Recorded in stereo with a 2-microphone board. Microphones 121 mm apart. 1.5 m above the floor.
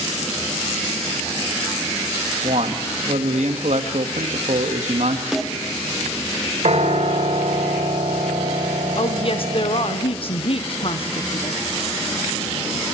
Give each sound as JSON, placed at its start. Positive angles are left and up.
{"t": 2.4, "sound": "a man speaking", "side_deg": -75, "distance_m": 1.8}
{"t": 5.3, "sound": "a snare drum", "side_deg": 0, "distance_m": 1.5}
{"t": 6.6, "sound": "a piano", "side_deg": -70, "distance_m": 4.0}
{"t": 9.0, "sound": "a woman speaking", "side_deg": 50, "distance_m": 1.0}